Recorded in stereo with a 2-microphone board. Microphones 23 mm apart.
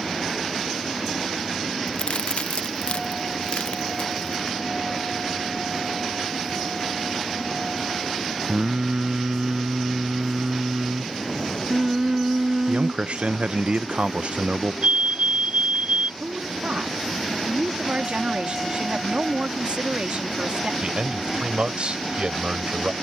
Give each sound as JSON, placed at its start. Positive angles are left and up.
{"t": 1.9, "sound": "a crack", "side_deg": 60}
{"t": 8.5, "sound": "singing", "side_deg": -40}
{"t": 12.7, "sound": "a man speaking", "side_deg": -55}
{"t": 14.8, "sound": "a fire alarm", "side_deg": -65}
{"t": 16.2, "sound": "a woman speaking", "side_deg": -65}
{"t": 20.8, "sound": "a man speaking", "side_deg": -45}